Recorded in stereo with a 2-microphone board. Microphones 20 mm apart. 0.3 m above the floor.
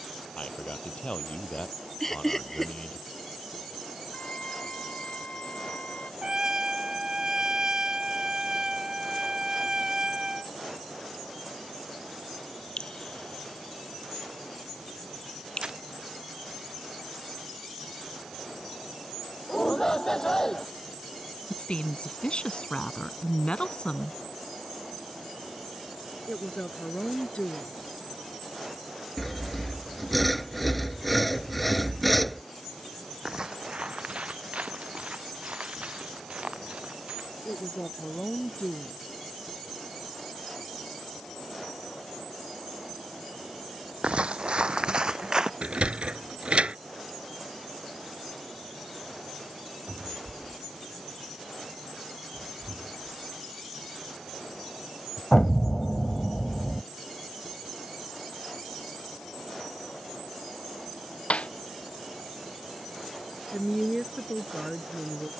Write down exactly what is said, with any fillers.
I forgot to tell you that on our journey into It seems vicious, rather, and meddlesome. It was of her own doing. It was of her own doing. The municipal guardsmen were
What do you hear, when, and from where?
0.4 s a man speaking: 75° left (ahead or behind)
2.0 s laughter: 15° left (ahead or behind)
4.1 s a flute: 65° left (ahead or behind)
6.2 s a trumpet: 35° right (ahead or behind)
12.8 s dripping: 55° left (ahead or behind)
15.6 s crumpling: 50° right (ahead or behind)
19.5 s a shout: 25° left (ahead or behind)
21.5 s a woman speaking: 60° left (ahead or behind)
26.3 s a woman speaking: 70° left (ahead or behind)
29.2 s sawing: 5° left (ahead or behind)
33.2 s footsteps: 25° right (ahead or behind); by 37.3 s 80° right
37.5 s a woman speaking: 70° left (ahead or behind)
44.0 s footsteps: 70° right (ahead or behind); by 45.5 s 35° right (ahead or behind)
45.6 s a sliding door: 70° right (ahead or behind)
49.9 s a cupboard door: 80° right
55.3 s an explosion: 35° left (ahead or behind)
61.3 s a snare drum: 85° left
63.5 s a woman speaking: 15° right (ahead or behind)